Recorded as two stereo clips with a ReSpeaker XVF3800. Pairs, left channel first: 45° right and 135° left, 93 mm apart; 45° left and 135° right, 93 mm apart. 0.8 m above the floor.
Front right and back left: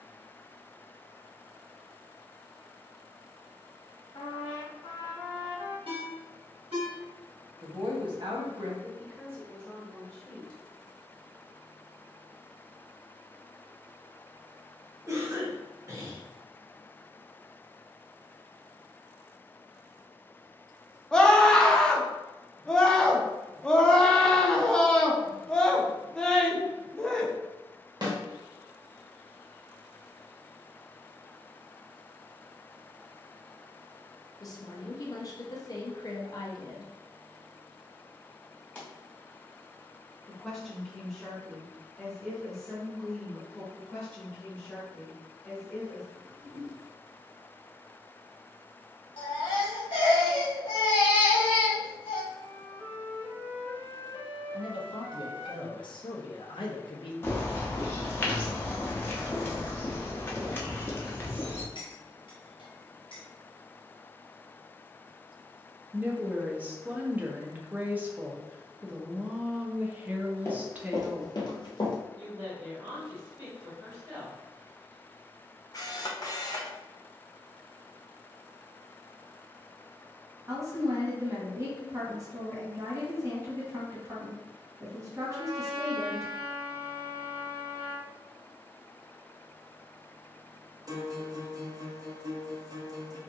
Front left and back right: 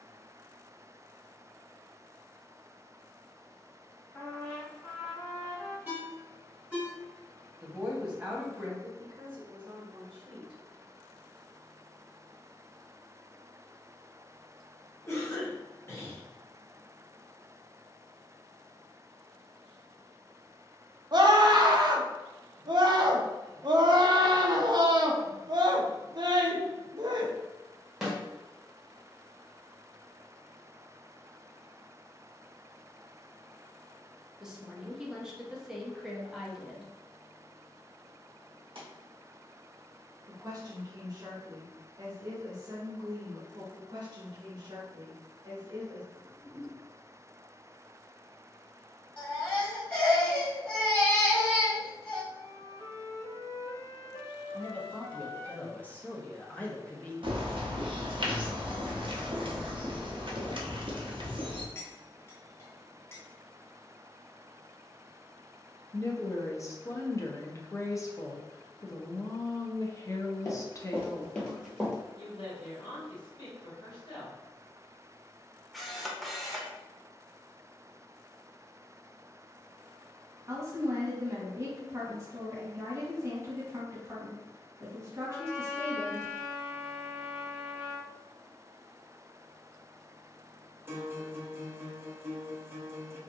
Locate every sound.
4.1 s a trumpet: 50° right, 1.3 m
5.9 s a ringtone: 150° left, 0.9 m
7.6 s a woman speaking: 145° left, 1.1 m
9.0 s a woman speaking: 120° right, 1.1 m
15.1 s a cough: 95° left, 0.8 m
21.1 s a scream: 125° right, 0.5 m
28.0 s a snare drum: 140° left, 1.0 m
34.4 s a woman speaking: 55° right, 0.7 m
38.8 s a pop: 115° right, 1.0 m
40.3 s a woman speaking: 130° right, 1.0 m
43.7 s a woman speaking: 120° right, 1.1 m
46.1 s a whoosh: 130° left, 0.8 m
49.2 s a baby crying: 30° right, 1.4 m
52.3 s a flute: 60° left, 1.3 m
54.5 s a man speaking: 25° right, 0.6 m
57.2 s a bird: 110° right, 0.5 m
61.8 s cutlery clinking: 15° right, 0.6 m
65.9 s a woman speaking: 75° left, 0.5 m
70.5 s running footsteps: 5° left, 1.1 m; by 72.0 s 55° right, 1.2 m
72.2 s a woman speaking: 75° left, 1.3 m
75.7 s a camera shutter: 45° right, 0.5 m
80.5 s a woman speaking: straight behind, 1.0 m
85.3 s a trumpet: 155° left, 0.5 m
90.9 s a guitar: 165° left, 0.5 m